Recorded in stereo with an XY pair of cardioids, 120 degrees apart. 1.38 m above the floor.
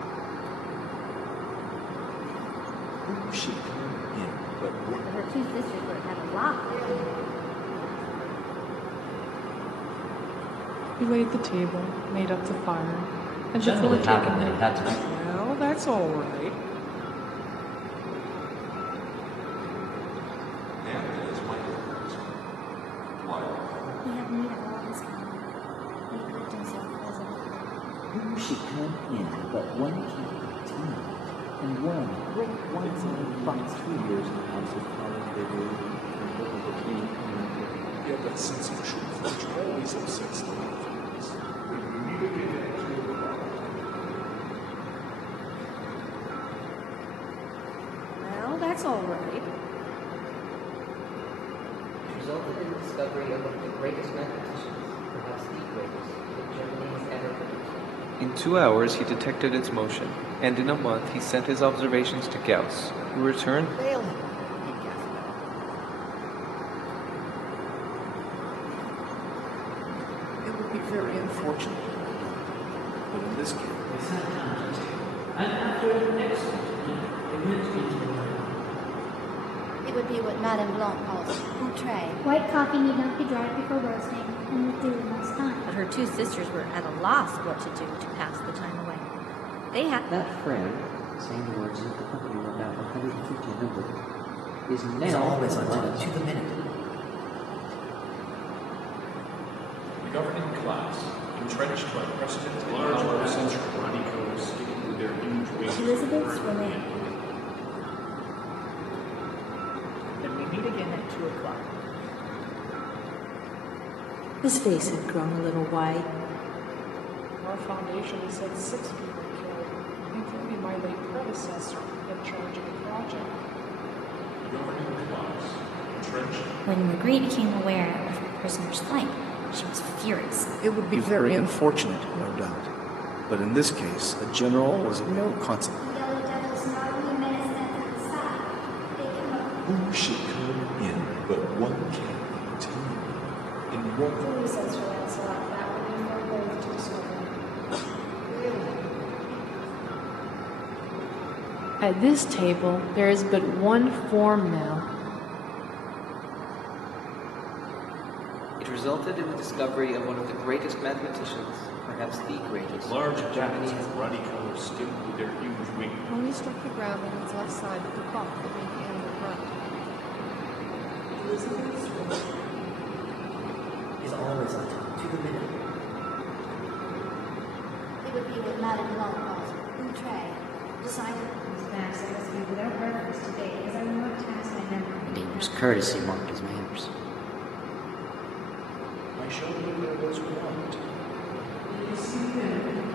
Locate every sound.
3.0 s a man speaking: 45° left, 1.0 m
5.1 s a woman speaking: 40° left, 0.6 m
6.6 s a man speaking: 70° right, 3.5 m
11.0 s a woman speaking: 10° right, 0.6 m
13.5 s a man speaking: 10° left, 1.6 m
15.1 s a woman speaking: 5° left, 0.7 m
20.8 s a man speaking: 40° right, 2.5 m
24.0 s a woman speaking: 30° left, 0.6 m
28.1 s a man speaking: 35° left, 0.7 m
32.8 s a man speaking: 35° right, 1.4 m
38.0 s a man speaking: 65° right, 1.1 m
41.7 s a man speaking: 45° right, 4 m
48.1 s a woman speaking: 40° left, 0.8 m
52.0 s a man speaking: 40° right, 1.3 m
58.2 s a man speaking: 45° right, 0.5 m
63.8 s a man speaking: 15° right, 0.6 m
70.5 s a man speaking: 40° right, 1.1 m
73.9 s a man speaking: 10° left, 4 m
79.8 s a woman speaking: 15° right, 0.8 m
82.2 s a woman speaking: 35° left, 0.7 m
85.7 s a woman speaking: 50° right, 0.5 m
90.1 s a man speaking: 35° right, 0.8 m
95.0 s a man speaking: 30° left, 1.7 m
100.0 s a man speaking: 60° right, 2.5 m
102.7 s a man speaking: 15° left, 4 m
105.8 s a woman speaking: 35° left, 0.6 m
110.2 s a man speaking: 60° left, 0.7 m
114.4 s a woman speaking: 50° left, 0.9 m
117.4 s a woman speaking: 45° right, 1.5 m
124.4 s a man speaking: 60° left, 5 m
126.7 s a woman speaking: 65° right, 0.9 m
130.6 s a man speaking: 20° right, 0.6 m
135.8 s a woman speaking: 15° left, 4.5 m
139.7 s a man speaking: 45° right, 1.3 m
144.2 s a woman speaking: 50° right, 2.5 m
148.3 s a man speaking: 20° right, 4.5 m
151.8 s a woman speaking: 45° left, 0.6 m
158.6 s a man speaking: 25° left, 1.2 m
162.9 s a man speaking: 10° left, 2 m
166.0 s a woman speaking: 25° right, 0.5 m
171.2 s a woman speaking: 45° right, 4.5 m
174.0 s a man speaking: 60° right, 1.4 m
178.0 s a woman speaking: 45° right, 2 m
181.4 s a woman speaking: 55° left, 1.7 m
185.1 s a man speaking: 15° right, 0.6 m
189.2 s a man speaking: 70° right, 1.9 m
191.7 s a woman speaking: 50° left, 4 m